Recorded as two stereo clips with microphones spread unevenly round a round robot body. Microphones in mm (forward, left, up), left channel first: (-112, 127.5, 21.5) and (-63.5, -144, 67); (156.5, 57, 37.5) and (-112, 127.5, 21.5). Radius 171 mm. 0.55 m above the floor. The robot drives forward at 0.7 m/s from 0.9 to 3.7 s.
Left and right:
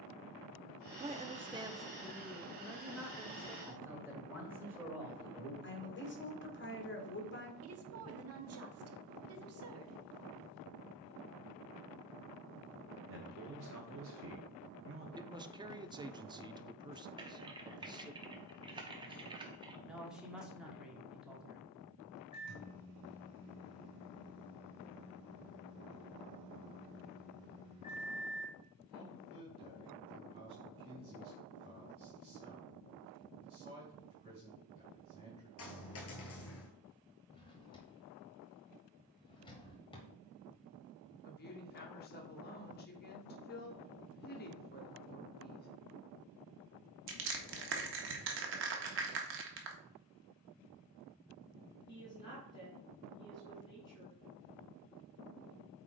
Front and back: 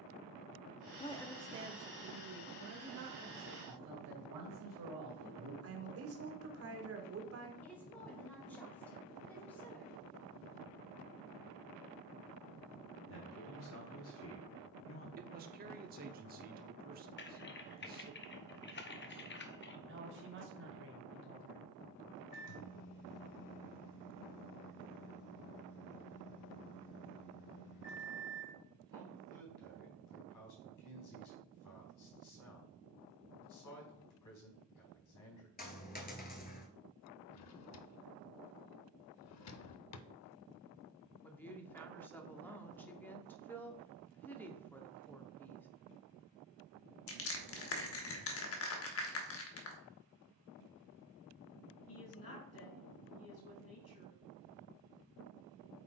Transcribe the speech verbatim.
When I understand something new or I cannot understand something once and for all, I am a leasehold proprietor of Woodbine. It is more than unjust. It is absurd. And holding Sophia's feet, it must carry its agency to the persons of the city. No, she must not read, he told her. On the third day, they were past Mackenzie's farthest son, the site of the present Alexandria. When Beauty found herself alone, she began to feel pity for the poor beast. He is not dead. He is with nature.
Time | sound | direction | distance
1.0 | a woman speaking | 30° right | 0.6 m
3.7 | a man speaking | 165° right | 3 m
5.6 | a woman speaking | 135° left | 1.9 m
7.6 | a woman speaking | 100° right | 1.3 m
13.1 | a man speaking | 40° right | 1.0 m
15.2 | a man speaking | 160° right | 0.8 m
17.2 | typing on a keyboard | straight ahead | 0.8 m
19.9 | a man speaking | 175° right | 1.7 m
22.3 | a microwave | 5° right | 1.7 m
28.9 | a man speaking | 5° right | 4 m
35.6 | a dropped coin | 45° left | 1.3 m
37.3 | a drawer | 20° left | 0.7 m
41.2 | a woman speaking | 70° left | 1.4 m
47.1 | crushing | 35° right | 1.2 m
51.9 | a woman speaking | 25° left | 4 m